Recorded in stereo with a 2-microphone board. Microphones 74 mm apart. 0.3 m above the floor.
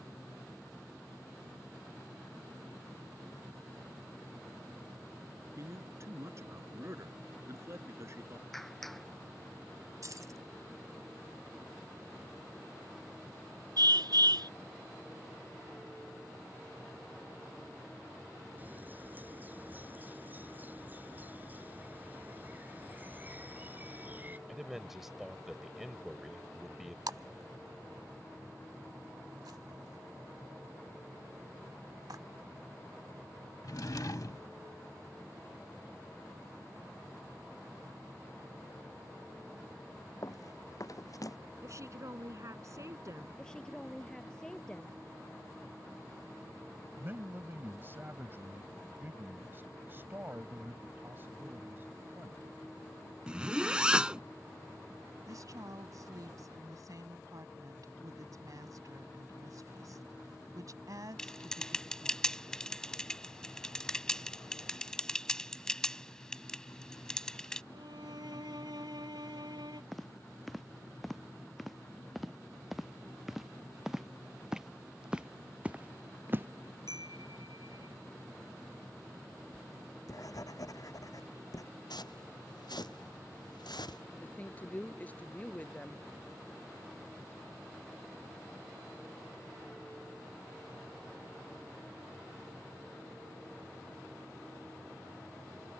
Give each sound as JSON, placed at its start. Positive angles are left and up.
{"t": 5.6, "sound": "a man speaking", "side_deg": -40}
{"t": 8.5, "sound": "a clap", "side_deg": 5}
{"t": 10.0, "sound": "keys jangling", "side_deg": -55}
{"t": 13.8, "sound": "a car horn", "side_deg": -75}
{"t": 18.6, "sound": "a bird", "side_deg": -25}
{"t": 24.5, "sound": "a man speaking", "side_deg": -5}
{"t": 27.1, "sound": "a splash", "side_deg": -70}
{"t": 33.6, "sound": "a drawer", "side_deg": 60}
{"t": 40.2, "sound": "running footsteps", "side_deg": 50}
{"t": 41.6, "sound": "a woman speaking", "side_deg": -50}
{"t": 43.4, "sound": "a woman speaking", "side_deg": 10}
{"t": 47.0, "sound": "a man speaking", "side_deg": -30}
{"t": 53.3, "sound": "a zipper", "side_deg": -15}
{"t": 55.3, "sound": "a woman speaking", "side_deg": -55}
{"t": 61.2, "sound": "typing on a keyboard", "side_deg": 10}
{"t": 67.7, "sound": "a violin", "side_deg": -80}
{"t": 69.9, "sound": "footsteps", "side_deg": 0}
{"t": 76.9, "sound": "a chime", "side_deg": -75}
{"t": 79.5, "sound": "writing", "side_deg": 55}
{"t": 81.9, "sound": "footsteps", "side_deg": 80}
{"t": 84.2, "sound": "a woman speaking", "side_deg": 25}